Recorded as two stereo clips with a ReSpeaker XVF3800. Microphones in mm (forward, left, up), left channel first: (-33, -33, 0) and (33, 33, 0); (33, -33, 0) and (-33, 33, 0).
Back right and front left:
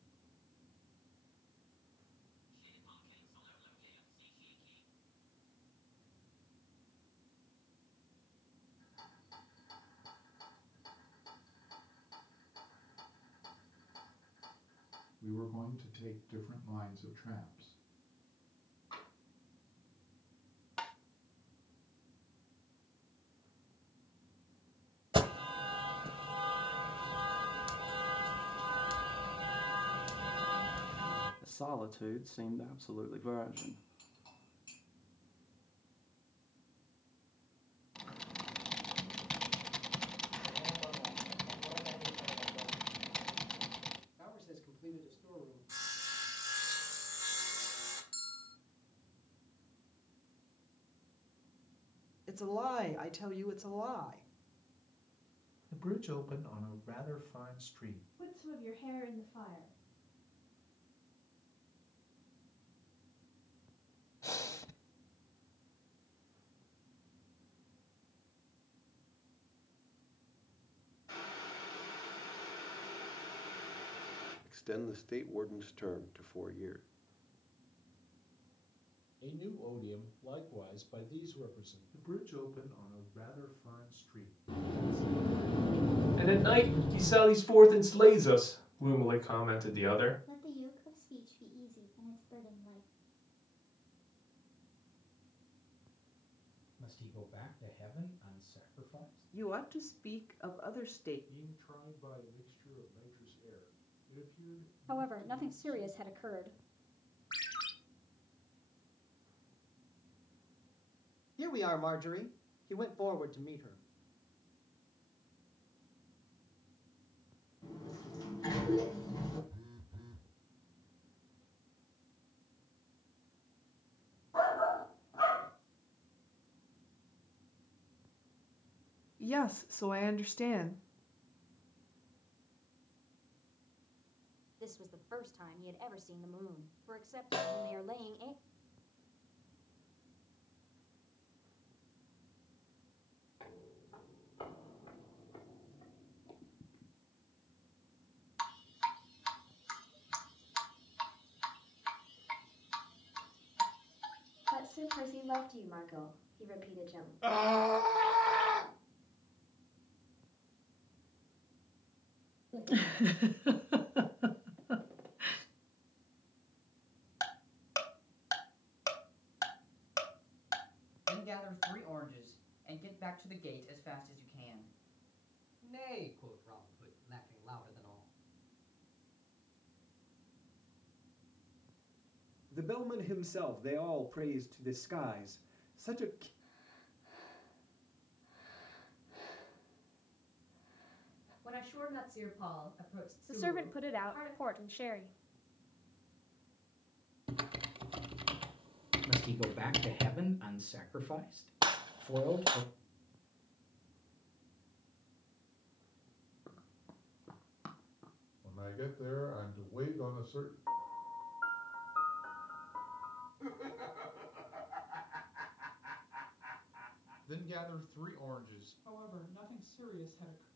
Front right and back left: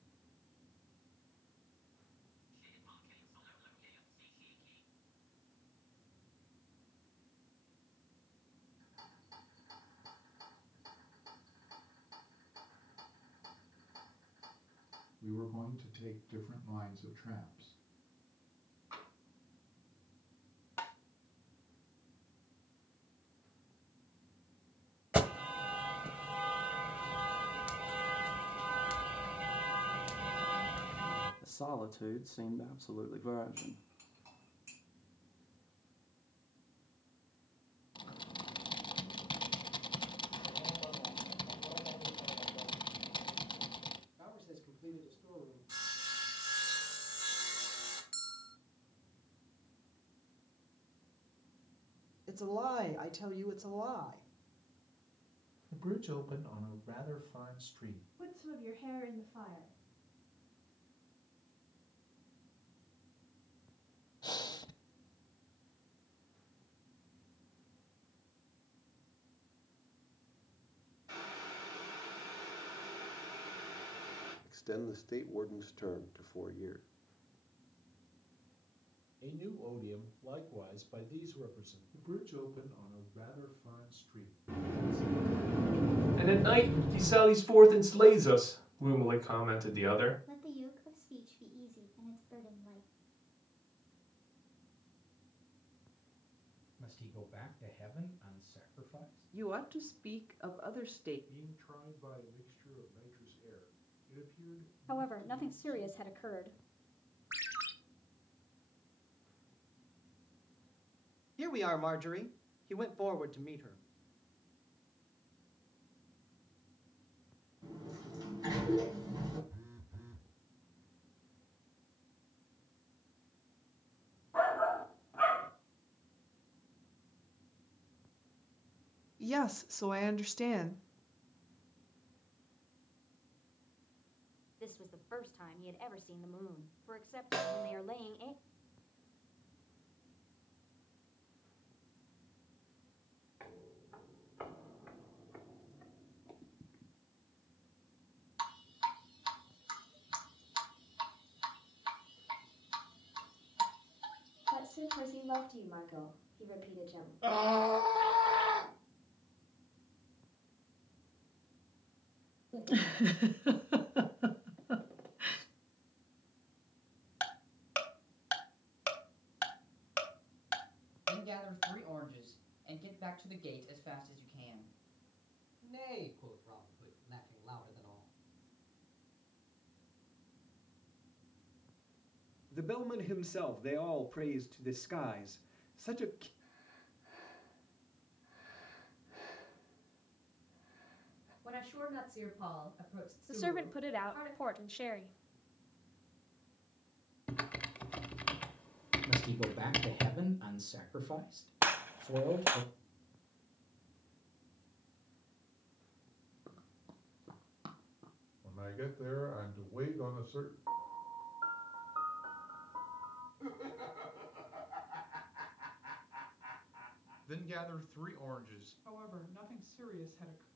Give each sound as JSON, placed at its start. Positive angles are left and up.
{"t": 2.5, "sound": "whispering", "azimuth_deg": -160, "distance_m": 4.5}
{"t": 8.8, "sound": "a rattle", "azimuth_deg": -175, "distance_m": 2.5}
{"t": 15.2, "sound": "a man speaking", "azimuth_deg": 165, "distance_m": 4.5}
{"t": 18.9, "sound": "tapping", "azimuth_deg": -175, "distance_m": 5.5}
{"t": 20.8, "sound": "tapping", "azimuth_deg": -65, "distance_m": 0.7}
{"t": 25.1, "sound": "an alarm", "azimuth_deg": 60, "distance_m": 1.3}
{"t": 31.4, "sound": "a man speaking", "azimuth_deg": -65, "distance_m": 0.7}
{"t": 33.6, "sound": "cutlery clinking", "azimuth_deg": -165, "distance_m": 3.0}
{"t": 38.0, "sound": "typing on a keyboard", "azimuth_deg": -55, "distance_m": 0.5}
{"t": 44.2, "sound": "a man speaking", "azimuth_deg": 145, "distance_m": 4.5}
{"t": 45.7, "sound": "sawing", "azimuth_deg": 95, "distance_m": 1.9}
{"t": 48.1, "sound": "a bell", "azimuth_deg": -125, "distance_m": 0.8}
{"t": 52.3, "sound": "a woman speaking", "azimuth_deg": 130, "distance_m": 1.6}
{"t": 55.7, "sound": "a man speaking", "azimuth_deg": 145, "distance_m": 3.0}
{"t": 58.2, "sound": "a woman speaking", "azimuth_deg": -175, "distance_m": 4.0}
{"t": 64.2, "sound": "breathing", "azimuth_deg": -85, "distance_m": 0.6}
{"t": 71.1, "sound": "boiling", "azimuth_deg": 175, "distance_m": 4.5}
{"t": 74.5, "sound": "a man speaking", "azimuth_deg": -55, "distance_m": 0.9}
{"t": 79.2, "sound": "a man speaking", "azimuth_deg": -170, "distance_m": 2.0}
{"t": 81.9, "sound": "a man speaking", "azimuth_deg": 155, "distance_m": 5.0}
{"t": 84.5, "sound": "a sliding door", "azimuth_deg": -160, "distance_m": 3.0}
{"t": 86.2, "sound": "a man speaking", "azimuth_deg": 180, "distance_m": 3.5}
{"t": 90.3, "sound": "a woman speaking", "azimuth_deg": -145, "distance_m": 1.7}
{"t": 96.8, "sound": "a man speaking", "azimuth_deg": -140, "distance_m": 2.5}
{"t": 99.3, "sound": "a woman speaking", "azimuth_deg": -175, "distance_m": 1.1}
{"t": 101.3, "sound": "a man speaking", "azimuth_deg": -165, "distance_m": 4.5}
{"t": 104.9, "sound": "a woman speaking", "azimuth_deg": 10, "distance_m": 1.1}
{"t": 107.3, "sound": "a ringtone", "azimuth_deg": -165, "distance_m": 1.3}
{"t": 111.4, "sound": "a man speaking", "azimuth_deg": -135, "distance_m": 1.4}
{"t": 117.6, "sound": "a sliding door", "azimuth_deg": 180, "distance_m": 2.5}
{"t": 119.5, "sound": "a phone buzzing", "azimuth_deg": 75, "distance_m": 0.6}
{"t": 124.3, "sound": "a shout", "azimuth_deg": -115, "distance_m": 1.0}
{"t": 129.2, "sound": "a woman speaking", "azimuth_deg": -135, "distance_m": 0.8}
{"t": 134.6, "sound": "a woman speaking", "azimuth_deg": 25, "distance_m": 1.1}
{"t": 137.3, "sound": "a snare drum", "azimuth_deg": -135, "distance_m": 3.0}
{"t": 143.4, "sound": "footsteps", "azimuth_deg": -155, "distance_m": 3.5}
{"t": 148.4, "sound": "dripping", "azimuth_deg": 145, "distance_m": 1.9}
{"t": 154.5, "sound": "a woman speaking", "azimuth_deg": 125, "distance_m": 4.0}
{"t": 157.2, "sound": "a scream", "azimuth_deg": 140, "distance_m": 3.0}
{"t": 162.5, "sound": "a giggle", "azimuth_deg": 85, "distance_m": 1.1}
{"t": 167.2, "sound": "ticking", "azimuth_deg": -115, "distance_m": 1.6}
{"t": 171.1, "sound": "a man speaking", "azimuth_deg": 160, "distance_m": 2.0}
{"t": 175.6, "sound": "a man speaking", "azimuth_deg": 115, "distance_m": 3.5}
{"t": 182.5, "sound": "a man speaking", "azimuth_deg": 35, "distance_m": 1.0}
{"t": 186.4, "sound": "breathing", "azimuth_deg": -175, "distance_m": 5.0}
{"t": 191.4, "sound": "a woman speaking", "azimuth_deg": 175, "distance_m": 6.0}
{"t": 193.3, "sound": "a woman speaking", "azimuth_deg": -115, "distance_m": 0.7}
{"t": 197.3, "sound": "typing on a keyboard", "azimuth_deg": 30, "distance_m": 0.7}
{"t": 199.1, "sound": "a man speaking", "azimuth_deg": 115, "distance_m": 1.8}
{"t": 201.6, "sound": "a gunshot", "azimuth_deg": 70, "distance_m": 0.5}
{"t": 206.5, "sound": "running footsteps", "azimuth_deg": 175, "distance_m": 0.9}
{"t": 208.4, "sound": "a man speaking", "azimuth_deg": -170, "distance_m": 2.0}
{"t": 210.7, "sound": "a piano", "azimuth_deg": 145, "distance_m": 1.1}
{"t": 213.4, "sound": "laughter", "azimuth_deg": 100, "distance_m": 2.5}
{"t": 217.3, "sound": "a man speaking", "azimuth_deg": -130, "distance_m": 2.5}
{"t": 218.8, "sound": "a woman speaking", "azimuth_deg": -150, "distance_m": 3.5}